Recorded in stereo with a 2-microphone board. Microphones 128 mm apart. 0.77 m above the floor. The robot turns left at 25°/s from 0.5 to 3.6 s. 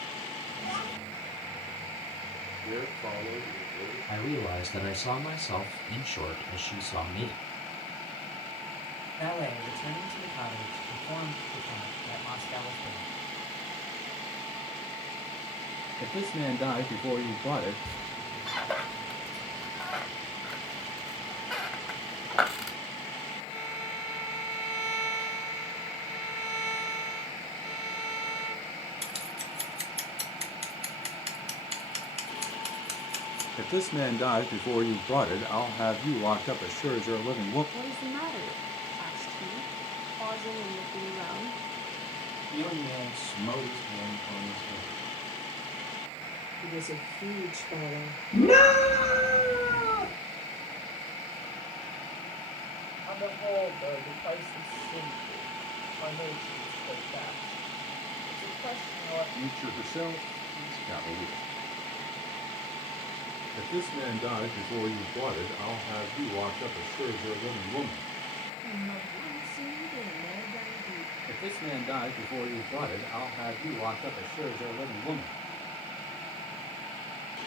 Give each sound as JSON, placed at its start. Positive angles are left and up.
{"t": 0.6, "sound": "a child speaking", "side_deg": -60, "distance_m": 2.5}
{"t": 2.6, "sound": "a man speaking", "side_deg": -35, "distance_m": 1.3}
{"t": 4.1, "sound": "a man speaking", "side_deg": 50, "distance_m": 2.0}
{"t": 9.2, "sound": "a man speaking", "side_deg": 25, "distance_m": 3.5}
{"t": 16.0, "sound": "a man speaking", "side_deg": 5, "distance_m": 0.7}
{"t": 17.9, "sound": "a squeak", "side_deg": 0, "distance_m": 0.7}
{"t": 23.5, "sound": "a violin", "side_deg": 20, "distance_m": 2.5}
{"t": 29.0, "sound": "scissors", "side_deg": -60, "distance_m": 1.3}
{"t": 33.6, "sound": "a man speaking", "side_deg": 25, "distance_m": 0.6}
{"t": 37.7, "sound": "a woman speaking", "side_deg": -25, "distance_m": 0.5}
{"t": 42.5, "sound": "a man speaking", "side_deg": 50, "distance_m": 3.0}
{"t": 46.6, "sound": "a woman speaking", "side_deg": -65, "distance_m": 1.9}
{"t": 48.3, "sound": "a scream", "side_deg": 55, "distance_m": 1.2}
{"t": 53.1, "sound": "a woman speaking", "side_deg": 35, "distance_m": 3.5}
{"t": 59.4, "sound": "a man speaking", "side_deg": -30, "distance_m": 0.9}
{"t": 63.6, "sound": "a man speaking", "side_deg": -40, "distance_m": 0.9}
{"t": 68.6, "sound": "a woman speaking", "side_deg": 5, "distance_m": 1.4}
{"t": 71.3, "sound": "a man speaking", "side_deg": -10, "distance_m": 1.6}